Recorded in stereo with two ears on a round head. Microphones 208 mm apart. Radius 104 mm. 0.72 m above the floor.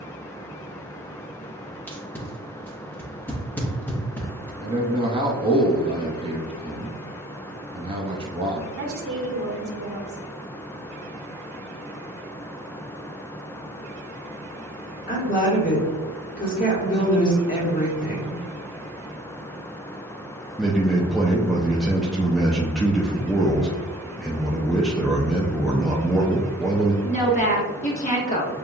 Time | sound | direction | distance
1.9 | tape being pulled | 10° left (ahead or behind) | 0.9 m
4.6 | a man speaking | 20° right (ahead or behind) | 1.1 m
8.8 | a woman speaking | 65° right (ahead or behind) | 0.9 m
15.1 | a woman speaking | 35° left (ahead or behind) | 1.8 m
20.6 | a man speaking | centre (ahead or behind) | 0.5 m
27.0 | a woman speaking | 35° left (ahead or behind) | 1.2 m